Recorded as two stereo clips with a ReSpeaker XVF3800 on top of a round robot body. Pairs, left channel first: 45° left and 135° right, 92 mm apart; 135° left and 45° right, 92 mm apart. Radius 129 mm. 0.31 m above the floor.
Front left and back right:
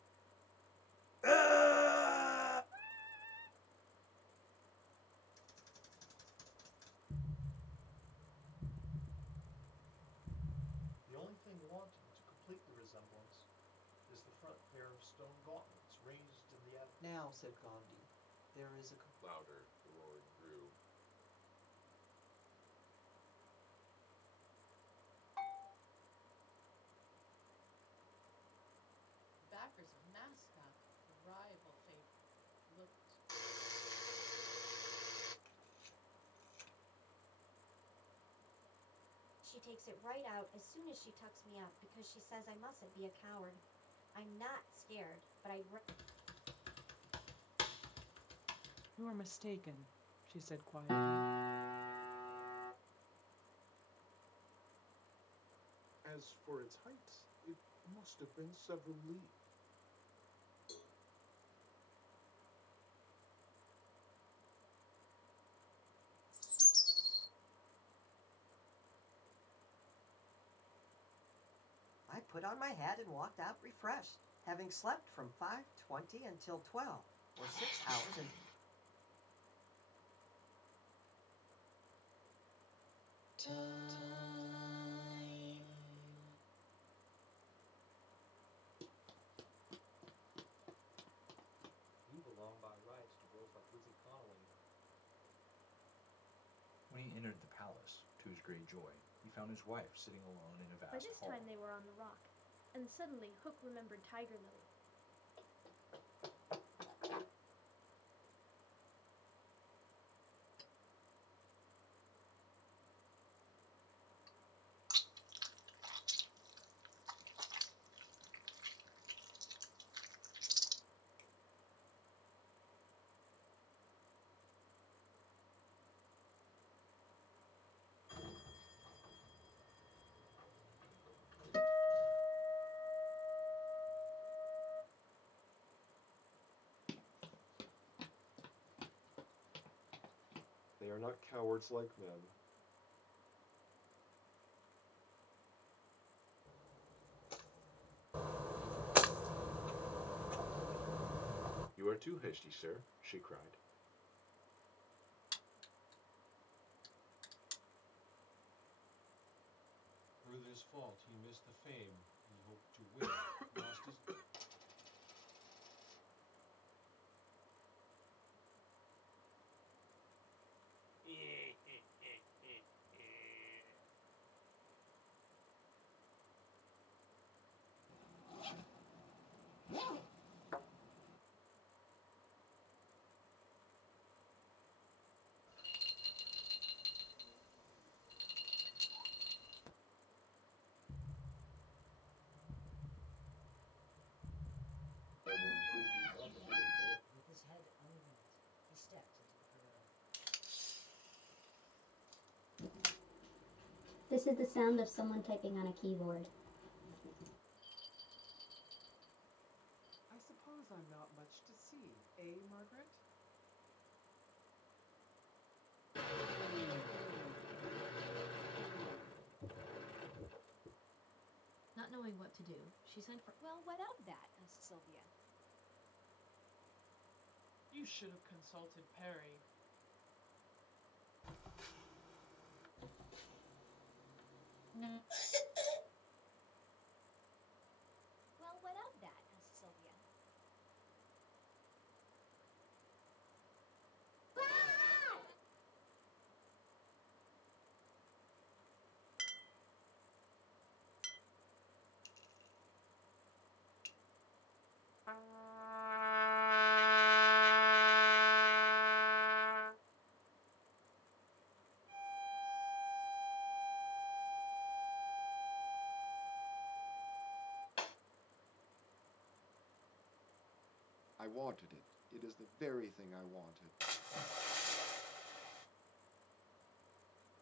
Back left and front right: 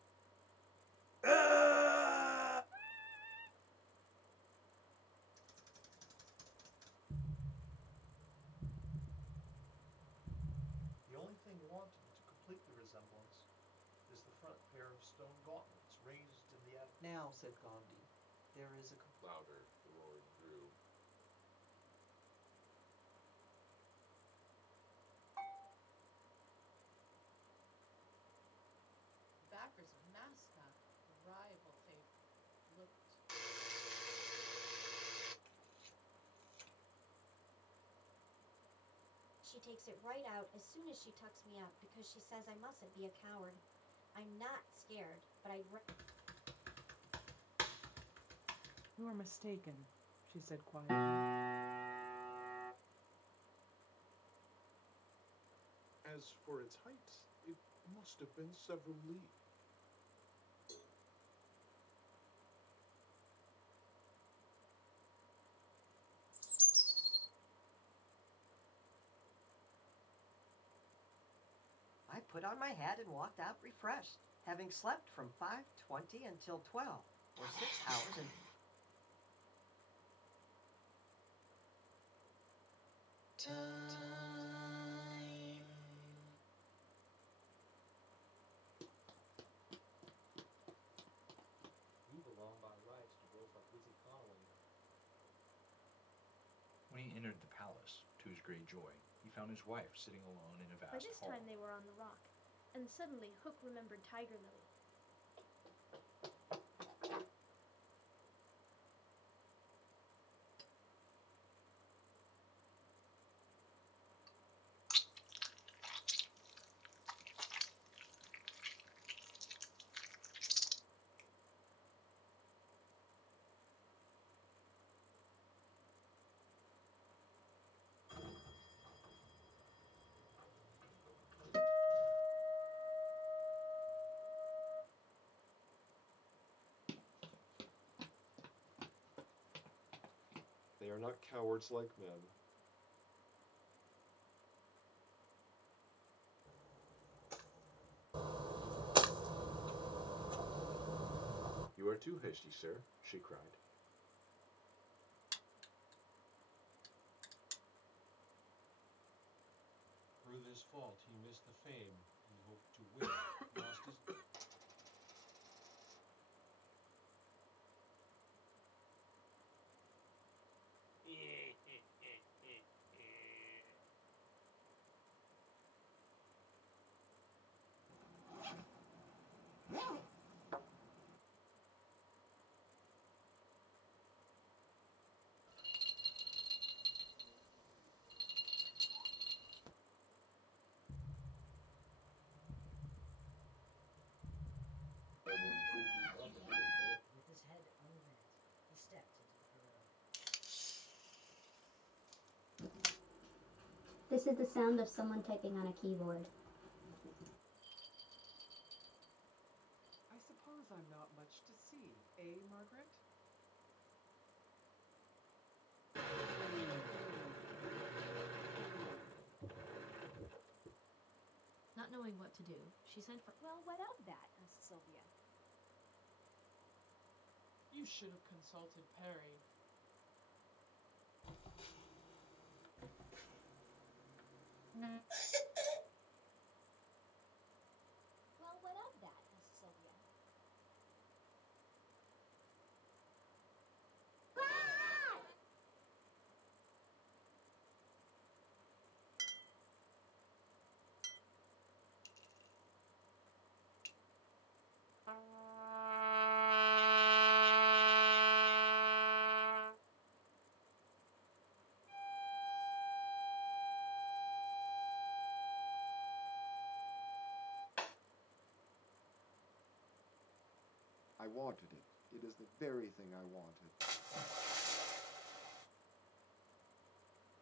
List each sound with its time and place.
1.2 s a shout: 5° left, 1.1 m
2.7 s singing: 100° right, 0.8 m
5.4 s typing on a keyboard: 5° right, 2.5 m
7.1 s an explosion: 90° right, 0.6 m
11.1 s a man speaking: 15° left, 2.5 m
17.0 s a woman speaking: 20° left, 2.5 m
19.2 s a man speaking: 15° right, 1.5 m
25.4 s a bell: 55° right, 1.3 m
29.4 s a woman speaking: 10° left, 2.5 m
33.3 s a buzzer: 35° left, 1.6 m
35.5 s a camera shutter: 15° right, 2 m
39.4 s a woman speaking: 5° right, 3 m
45.9 s typing on a keyboard: 20° left, 1.1 m
49.0 s a woman speaking: 40° right, 1.0 m
50.9 s a piano: 25° left, 2 m
56.0 s a man speaking: 145° right, 1.2 m
60.7 s a cowbell: 20° left, 2.5 m
66.3 s a bird: 20° left, 1.0 m
72.1 s a man speaking: 75° left, 1.5 m
77.4 s a sneeze: 10° left, 4 m
83.4 s singing: 45° left, 1.1 m
88.8 s running footsteps: 125° right, 0.9 m; by 92.0 s 10° right, 1.5 m
92.1 s a man speaking: 30° right, 1.4 m
96.9 s a man speaking: 60° left, 1.5 m
100.9 s a woman speaking: 170° right, 1.0 m
105.4 s running footsteps: 15° right, 1.7 m; by 107.3 s straight ahead, 3.5 m
110.6 s a clink: 5° right, 3.5 m
114.9 s chewing: 140° right, 0.8 m
121.2 s a finger snap: 40° left, 1.6 m
128.1 s a sliding door: 5° right, 4 m
131.5 s a guitar: straight ahead, 1.8 m
136.9 s running footsteps: 40° right, 0.6 m; by 140.5 s 25° left, 2.5 m
140.8 s a man speaking: 35° left, 1.3 m
146.4 s a splash: 15° left, 1.6 m
148.1 s a splash: 65° right, 0.9 m
151.8 s a man speaking: 55° right, 1.1 m
155.3 s a crack: 10° left, 3 m
160.2 s a man speaking: 5° left, 3.5 m
163.0 s a cough: 90° right, 1.1 m
164.3 s a dropped coin: 5° left, 1.8 m
171.0 s laughter: 90° left, 1.0 m
177.9 s a zipper: 20° left, 0.9 m
180.5 s a thud: 10° right, 3 m
185.5 s a rattle: 10° right, 1.2 m
190.9 s an explosion: 120° left, 0.5 m
195.3 s a scream: 15° left, 3.5 m
197.1 s a man speaking: 15° left, 4 m
200.1 s tape being pulled: 140° right, 1.4 m
202.6 s typing on a keyboard: 30° left, 2 m
207.5 s a rattle: 10° left, 2.5 m
210.1 s a woman speaking: 15° left, 1.2 m
215.9 s a drill: 10° left, 3.5 m
221.8 s a woman speaking: 5° left, 3 m
223.4 s a woman speaking: 120° left, 0.9 m
227.7 s a woman speaking: 25° right, 1.6 m
231.2 s a phone buzzing: 130° left, 1.0 m
232.8 s a phone buzzing: 25° left, 1.2 m
235.1 s a baby crying: 20° left, 2.5 m
238.4 s a woman speaking: 35° right, 1.4 m
244.4 s a scream: 20° left, 3 m
249.2 s a clink: 60° right, 0.5 m
252.1 s a clink: 90° left, 0.7 m
255.1 s a trumpet: 20° right, 0.8 m
261.9 s a violin: 155° right, 1.1 m
267.8 s breaking glass: 60° left, 1.1 m
271.2 s a man speaking: 145° left, 0.9 m
273.8 s a splash: 15° right, 2 m